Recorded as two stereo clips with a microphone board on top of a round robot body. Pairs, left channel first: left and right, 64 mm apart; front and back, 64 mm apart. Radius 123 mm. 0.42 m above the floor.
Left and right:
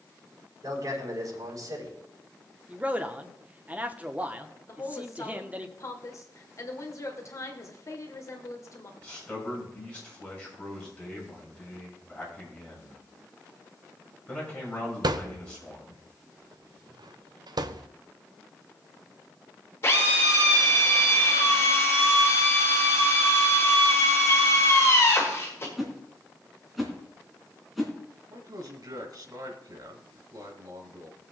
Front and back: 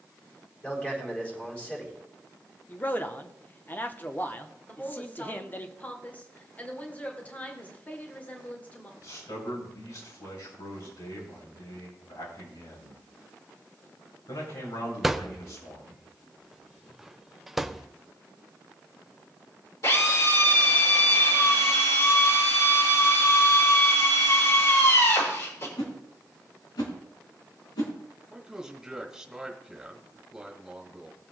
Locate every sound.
0.6 s a man speaking: 70° right, 4.5 m
2.7 s a man speaking: 40° right, 1.3 m
4.7 s a woman speaking: 60° left, 1.7 m
9.0 s a man speaking: 20° left, 6.5 m
15.0 s a thud: 95° right, 0.6 m
19.8 s a drill: 40° left, 5 m
25.8 s a whoosh: straight ahead, 3.5 m
28.3 s a man speaking: 95° right, 3 m